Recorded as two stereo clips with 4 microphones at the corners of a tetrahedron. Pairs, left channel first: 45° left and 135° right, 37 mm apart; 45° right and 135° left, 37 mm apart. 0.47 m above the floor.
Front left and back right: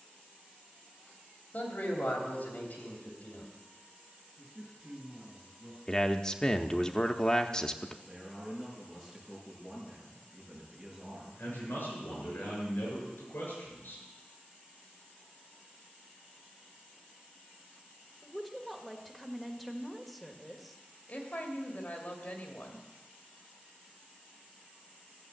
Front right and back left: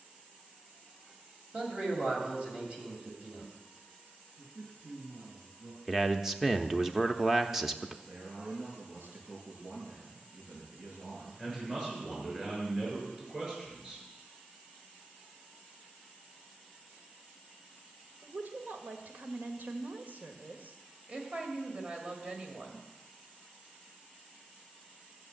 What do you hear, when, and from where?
1.5 s a man speaking: 80° left, 3 m
4.4 s a man speaking: 170° left, 4 m
5.9 s a man speaking: 75° left, 0.7 m
8.0 s a man speaking: 145° left, 6 m
11.4 s a man speaking: 70° left, 7 m
18.2 s a woman speaking: 135° left, 1.4 m
21.1 s a woman speaking: 85° left, 2.0 m